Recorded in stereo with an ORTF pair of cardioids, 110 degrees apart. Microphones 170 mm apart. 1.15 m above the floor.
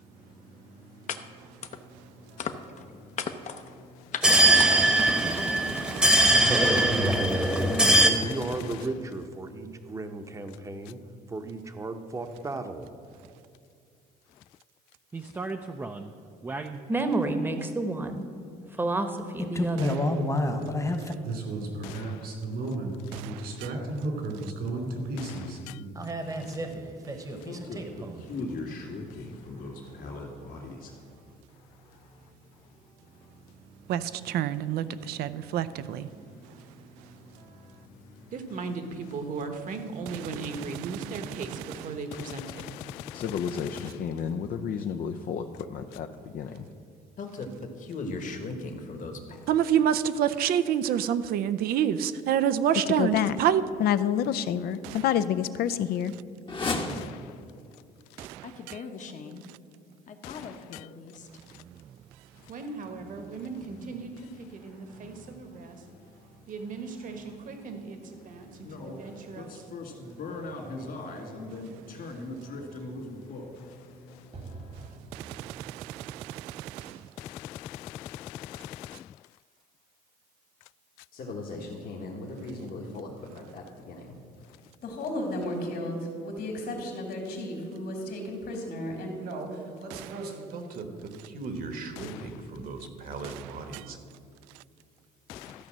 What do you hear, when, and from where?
1.1 s chopping: 45° left, 0.7 m
4.2 s a bell: 5° right, 1.0 m
8.2 s a man speaking: 20° right, 0.9 m
15.1 s a man speaking: 15° right, 0.5 m
16.9 s a woman speaking: 10° right, 1.0 m
19.4 s a man speaking: 20° left, 1.2 m
21.2 s a man speaking: 70° right, 3 m
25.9 s a man speaking: 20° right, 1.1 m
27.4 s a man speaking: 60° left, 2.5 m
33.9 s a woman speaking: 70° right, 0.5 m
38.3 s a woman speaking: 50° right, 1.2 m
43.1 s a man speaking: 60° left, 0.6 m
47.2 s a man speaking: 50° left, 1.4 m
49.5 s a woman speaking: 65° right, 0.5 m
52.8 s a woman speaking: 65° left, 0.5 m
56.5 s a whoosh: 30° left, 1.0 m
58.4 s a woman speaking: 45° left, 1.0 m
62.5 s a woman speaking: 50° right, 1.4 m
68.6 s a man speaking: 60° left, 2 m
74.3 s an explosion: 40° right, 1.4 m
81.1 s a man speaking: 60° left, 1.4 m
84.8 s a woman speaking: 70° left, 2.5 m
89.2 s a man speaking: 70° right, 2.5 m
90.5 s a man speaking: 55° right, 1.5 m